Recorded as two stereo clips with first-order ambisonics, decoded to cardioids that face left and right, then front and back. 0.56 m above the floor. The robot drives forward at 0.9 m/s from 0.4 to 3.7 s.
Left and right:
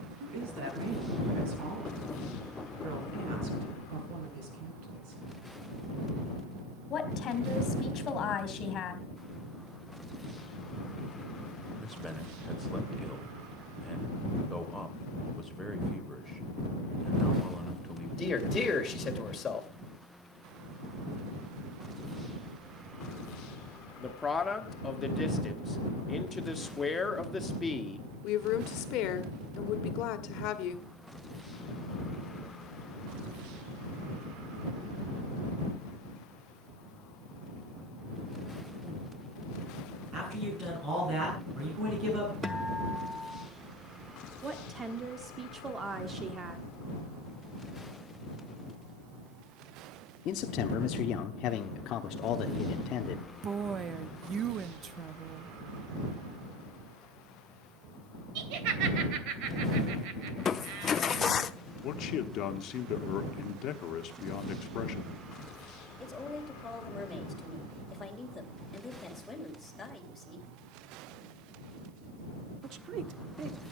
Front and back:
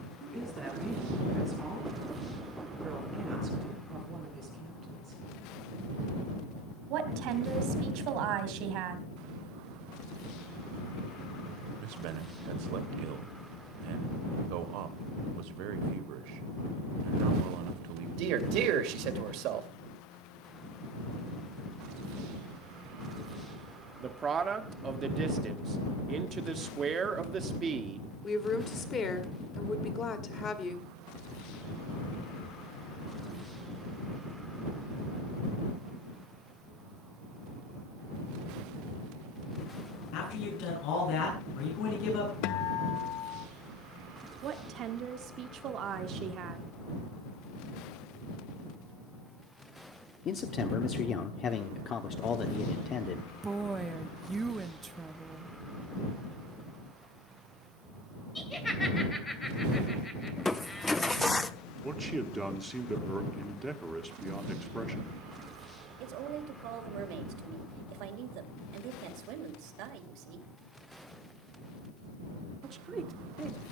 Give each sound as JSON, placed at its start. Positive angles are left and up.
{"t": 0.2, "sound": "a woman speaking", "azimuth_deg": -85, "distance_m": 5.5}
{"t": 6.9, "sound": "a woman speaking", "azimuth_deg": 150, "distance_m": 2.5}
{"t": 11.8, "sound": "a man speaking", "azimuth_deg": -175, "distance_m": 1.9}
{"t": 18.2, "sound": "a man speaking", "azimuth_deg": 165, "distance_m": 2.5}
{"t": 24.0, "sound": "a man speaking", "azimuth_deg": 155, "distance_m": 1.3}
{"t": 28.2, "sound": "a woman speaking", "azimuth_deg": 65, "distance_m": 1.8}
{"t": 40.1, "sound": "a man speaking", "azimuth_deg": -25, "distance_m": 7.5}
{"t": 42.4, "sound": "a guitar", "azimuth_deg": -5, "distance_m": 0.9}
{"t": 44.4, "sound": "a woman speaking", "azimuth_deg": -150, "distance_m": 1.3}
{"t": 50.2, "sound": "a man speaking", "azimuth_deg": 50, "distance_m": 0.9}
{"t": 53.4, "sound": "a woman speaking", "azimuth_deg": -115, "distance_m": 0.6}
{"t": 58.4, "sound": "laughter", "azimuth_deg": -85, "distance_m": 2.5}
{"t": 60.4, "sound": "crushing", "azimuth_deg": 75, "distance_m": 0.5}
{"t": 61.8, "sound": "a man speaking", "azimuth_deg": 100, "distance_m": 1.3}
{"t": 66.0, "sound": "a woman speaking", "azimuth_deg": 170, "distance_m": 3.0}
{"t": 72.6, "sound": "a man speaking", "azimuth_deg": -120, "distance_m": 1.4}